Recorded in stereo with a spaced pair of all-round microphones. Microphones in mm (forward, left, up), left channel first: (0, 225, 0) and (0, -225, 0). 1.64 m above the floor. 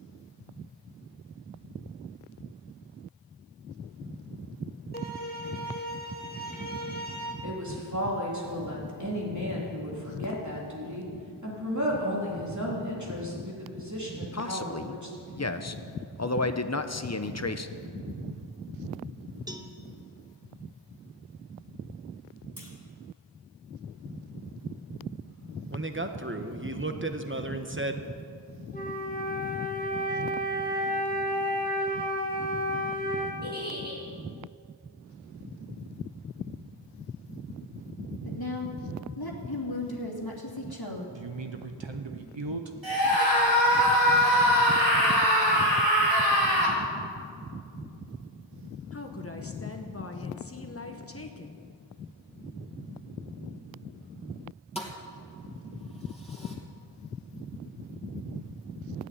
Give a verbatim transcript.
It was folly to elect any man who would forget that duty and promote only his own interests through the position of Possibly, power which... yes, although I did not see any trace. When they got through, he looked at his mother and said, But now, let him wound her as much as he chose. Do you mean to pretend to be ill to... How could I stand by and see life taken?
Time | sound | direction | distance
4.9 | a violin | 20° left (ahead or behind) | 2.5 m
7.4 | a woman speaking | 40° right (ahead or behind) | 3.5 m
14.3 | a man speaking | 35° left (ahead or behind) | 0.8 m
19.5 | a cowbell | 10° right (ahead or behind) | 0.9 m
22.6 | a clunk | 40° right (ahead or behind) | 3 m
25.7 | a man speaking | 25° right (ahead or behind) | 0.9 m
28.7 | a flute | 20° left (ahead or behind) | 1.9 m
33.4 | a giggle | 20° right (ahead or behind) | 5.5 m
38.2 | a woman speaking | 50° left (ahead or behind) | 2.5 m
41.1 | a man speaking | 75° right (ahead or behind) | 0.8 m
42.8 | a scream | 75° right (ahead or behind) | 5 m
48.9 | a woman speaking | 30° left (ahead or behind) | 1.1 m
54.8 | a thud | 15° left (ahead or behind) | 2.5 m